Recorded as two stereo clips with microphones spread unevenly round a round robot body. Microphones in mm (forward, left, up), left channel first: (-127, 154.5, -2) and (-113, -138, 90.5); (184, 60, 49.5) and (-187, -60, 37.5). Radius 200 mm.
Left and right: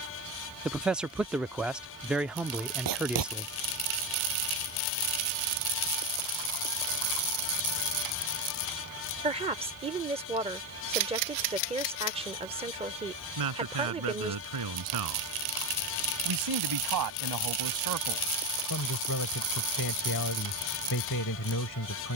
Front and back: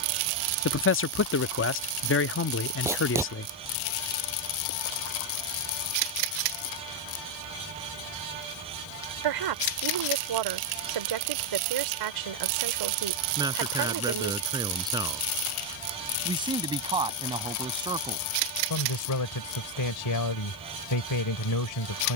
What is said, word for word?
The professor put the request very humbly and courteously. Perhaps even this water, subjected to the fierce action of central heat, Master had partly been read the trail himself. We seem to be caught in a hopeless circle. From this relative substantiality, they fade into notions of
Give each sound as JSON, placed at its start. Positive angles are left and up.
{"t": 0.7, "sound": "a man speaking", "azimuth_deg": 30}
{"t": 2.9, "sound": "writing", "azimuth_deg": -80}
{"t": 9.2, "sound": "a woman speaking", "azimuth_deg": -165}
{"t": 13.4, "sound": "a man speaking", "azimuth_deg": -85}
{"t": 16.2, "sound": "a man speaking", "azimuth_deg": -85}
{"t": 18.7, "sound": "a man speaking", "azimuth_deg": 55}